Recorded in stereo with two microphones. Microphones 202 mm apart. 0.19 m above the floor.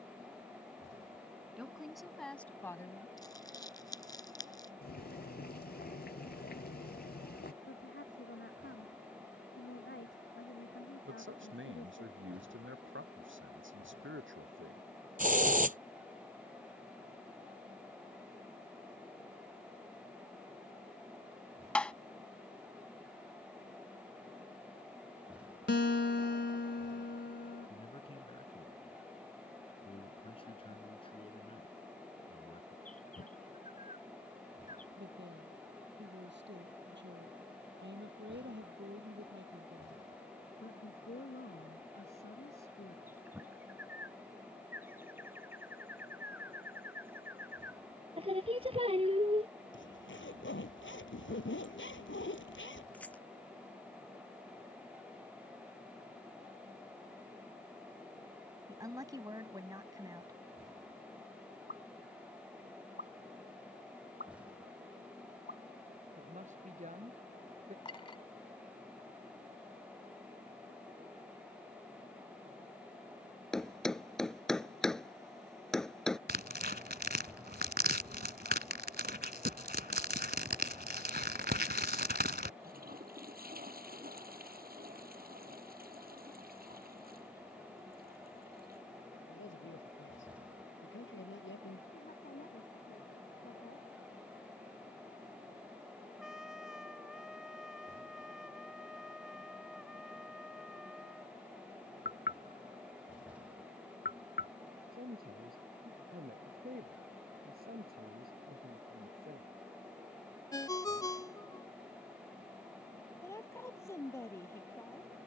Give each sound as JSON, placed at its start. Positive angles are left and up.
{"t": 1.6, "sound": "a woman speaking", "side_deg": -5}
{"t": 3.2, "sound": "crumpling", "side_deg": 20}
{"t": 4.8, "sound": "boiling", "side_deg": 55}
{"t": 7.6, "sound": "a woman speaking", "side_deg": 65}
{"t": 11.1, "sound": "a man speaking", "side_deg": -75}
{"t": 15.2, "sound": "a hiss", "side_deg": -40}
{"t": 21.8, "sound": "tapping", "side_deg": 5}
{"t": 25.7, "sound": "a guitar", "side_deg": 60}
{"t": 27.7, "sound": "a man speaking", "side_deg": 25}
{"t": 32.9, "sound": "a bird", "side_deg": 40}
{"t": 35.0, "sound": "a woman speaking", "side_deg": -60}
{"t": 40.6, "sound": "a woman speaking", "side_deg": 55}
{"t": 43.1, "sound": "a bird", "side_deg": -10}
{"t": 48.2, "sound": "singing", "side_deg": -30}
{"t": 49.7, "sound": "a zipper", "side_deg": 70}
{"t": 52.9, "sound": "a rattle", "side_deg": 5}
{"t": 58.7, "sound": "a woman speaking", "side_deg": -20}
{"t": 61.7, "sound": "a pop", "side_deg": 60}
{"t": 66.2, "sound": "a woman speaking", "side_deg": -35}
{"t": 67.8, "sound": "a clink", "side_deg": 25}
{"t": 73.5, "sound": "a thud", "side_deg": 5}
{"t": 76.3, "sound": "tearing paper", "side_deg": -55}
{"t": 82.6, "sound": "a toilet flushing", "side_deg": -50}
{"t": 89.3, "sound": "a man speaking", "side_deg": 70}
{"t": 91.9, "sound": "a woman speaking", "side_deg": 45}
{"t": 96.2, "sound": "a trumpet", "side_deg": 0}
{"t": 102.0, "sound": "knocking", "side_deg": 55}
{"t": 104.9, "sound": "a man speaking", "side_deg": -50}
{"t": 110.5, "sound": "a ringtone", "side_deg": 20}
{"t": 113.2, "sound": "a woman speaking", "side_deg": 15}